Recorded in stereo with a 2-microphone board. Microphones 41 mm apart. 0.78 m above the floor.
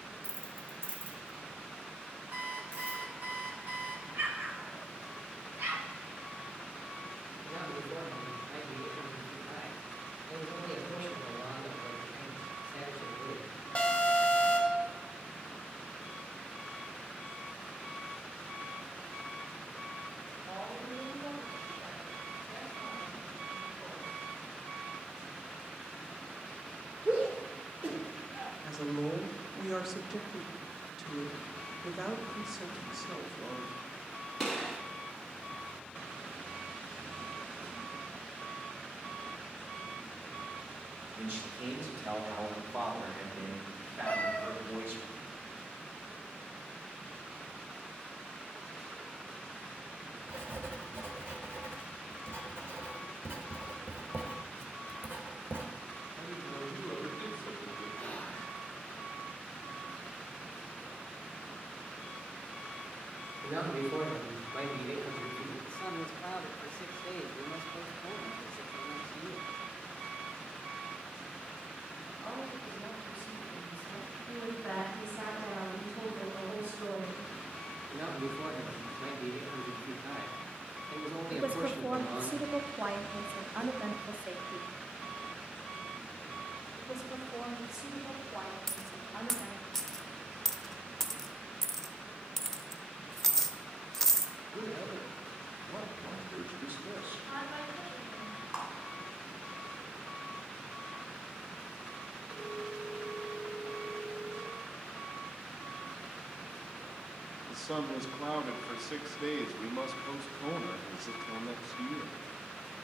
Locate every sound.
0.2 s keys jangling: 70° right (ahead or behind), 0.7 m; by 3.0 s 50° right (ahead or behind), 3.5 m
2.3 s an alarm clock: 60° right (ahead or behind), 1.2 m
4.1 s an explosion: 80° right, 1.4 m
7.4 s a man speaking: 45° right (ahead or behind), 3 m
13.8 s an alarm: 35° left (ahead or behind), 1.2 m
20.5 s a woman speaking: 85° right, 4 m
27.1 s a shout: 40° right (ahead or behind), 2 m
28.6 s a woman speaking: 10° right (ahead or behind), 1.0 m
34.4 s a gunshot: centre (ahead or behind), 2.5 m
41.1 s a man speaking: 70° right (ahead or behind), 2.5 m
44.0 s a cat meowing: 40° left (ahead or behind), 0.9 m
50.3 s writing: 80° right, 1.1 m
56.2 s a man speaking: 50° right (ahead or behind), 3.5 m
58.0 s whispering: 50° left (ahead or behind), 2 m
63.4 s a man speaking: 50° right (ahead or behind), 2 m
65.6 s a man speaking: 25° left (ahead or behind), 0.7 m
72.2 s a woman speaking: 45° right (ahead or behind), 4.5 m
74.3 s a woman speaking: 50° right (ahead or behind), 4.5 m
77.9 s a man speaking: 45° right (ahead or behind), 1.5 m
81.3 s a woman speaking: 40° right (ahead or behind), 0.8 m
86.8 s a woman speaking: 5° right (ahead or behind), 1.9 m
88.7 s a dropped coin: 5° left (ahead or behind), 0.5 m
94.5 s a man speaking: 60° right (ahead or behind), 1.3 m
97.2 s a woman speaking: 55° right (ahead or behind), 3 m
98.5 s a clap: 35° right (ahead or behind), 2.5 m
102.3 s a phone ringing: 40° right (ahead or behind), 2.5 m
107.5 s a man speaking: centre (ahead or behind), 0.9 m